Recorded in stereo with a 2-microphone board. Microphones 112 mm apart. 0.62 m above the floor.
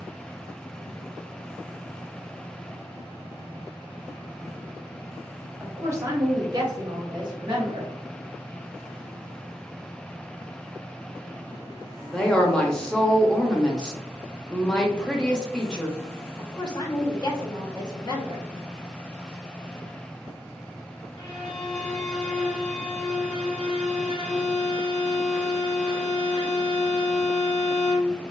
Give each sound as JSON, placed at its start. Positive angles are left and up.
{"t": 5.6, "sound": "a woman speaking", "side_deg": -15, "distance_m": 0.7}
{"t": 12.0, "sound": "a woman speaking", "side_deg": 10, "distance_m": 0.6}
{"t": 16.4, "sound": "a woman speaking", "side_deg": 40, "distance_m": 0.8}
{"t": 21.2, "sound": "a violin", "side_deg": 10, "distance_m": 1.7}